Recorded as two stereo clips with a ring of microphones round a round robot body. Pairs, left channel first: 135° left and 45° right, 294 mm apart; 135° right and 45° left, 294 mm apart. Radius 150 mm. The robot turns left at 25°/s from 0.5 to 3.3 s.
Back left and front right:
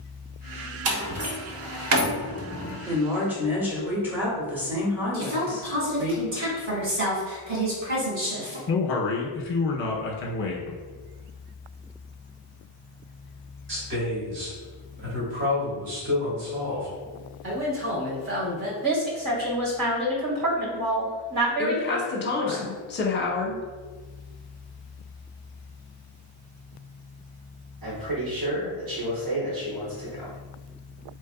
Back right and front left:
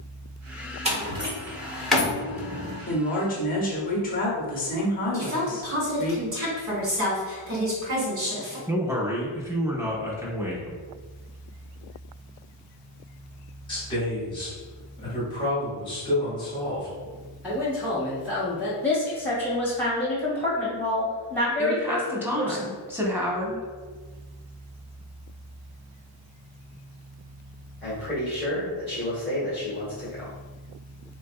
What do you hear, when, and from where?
0.8 s a door slam: 20° right, 1.1 m; by 2.8 s 65° right, 1.1 m
2.9 s a woman speaking: 110° right, 1.2 m; by 6.1 s 120° right, 1.2 m
5.1 s a woman speaking: straight ahead, 1.9 m
8.7 s a man speaking: 120° left, 0.9 m
13.7 s a man speaking: 70° right, 1.6 m
17.4 s a man speaking: 40° right, 1.3 m
18.8 s a woman speaking: 50° right, 2.0 m
21.6 s a woman speaking: 120° left, 0.9 m
27.8 s a man speaking: 50° right, 1.7 m